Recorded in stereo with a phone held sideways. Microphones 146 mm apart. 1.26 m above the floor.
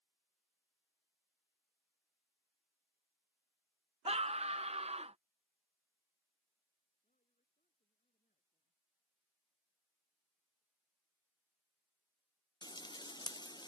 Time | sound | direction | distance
4.0 | a scream | 45° right (ahead or behind) | ?
7.0 | a woman speaking | 65° left (ahead or behind) | ?
12.6 | frying | 30° left (ahead or behind) | ?